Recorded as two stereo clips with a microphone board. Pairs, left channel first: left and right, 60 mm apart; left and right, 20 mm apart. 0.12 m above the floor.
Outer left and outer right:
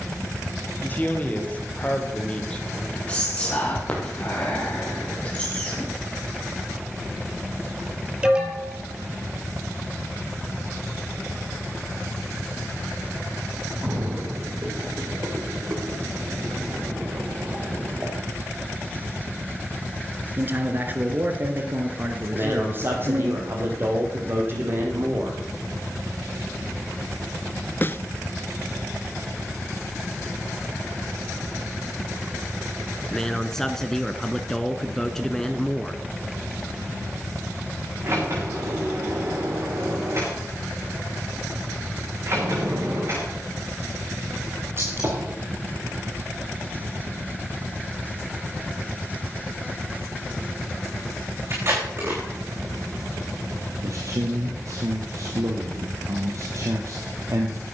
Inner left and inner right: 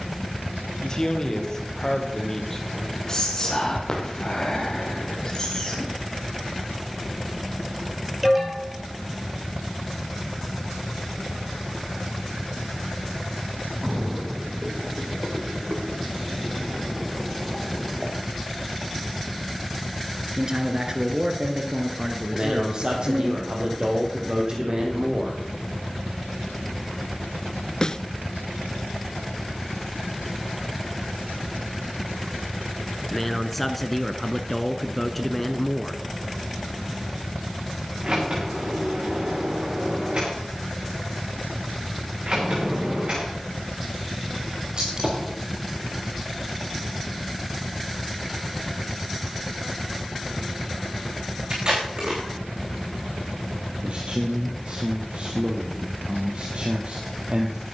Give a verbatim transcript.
Ethionians carved the meat. In time of actual warfare, they form part of the demand on subsidy or public dole could vote to demand more. Man on subsidy or public dole could vote to demand more. His chin sunk slowly upon his chest, and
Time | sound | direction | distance
0.8 | a man speaking | 30° left (ahead or behind) | 3 m
3.1 | whispering | 20° left (ahead or behind) | 4.5 m
8.2 | an alarm | 15° right (ahead or behind) | 4.5 m
13.8 | a splash | 40° right (ahead or behind) | 5 m
20.4 | a man speaking | 35° right (ahead or behind) | 1.9 m
22.3 | a man speaking | 40° right (ahead or behind) | 5 m
27.8 | a snare drum | 40° left (ahead or behind) | 0.7 m
33.1 | a man speaking | 10° left (ahead or behind) | 1.0 m
38.0 | a sliding door | 50° right (ahead or behind) | 8 m
44.8 | a gunshot | 40° right (ahead or behind) | 4.5 m
51.5 | tape being pulled | 45° right (ahead or behind) | 8.5 m
53.8 | a man speaking | 60° right (ahead or behind) | 2.5 m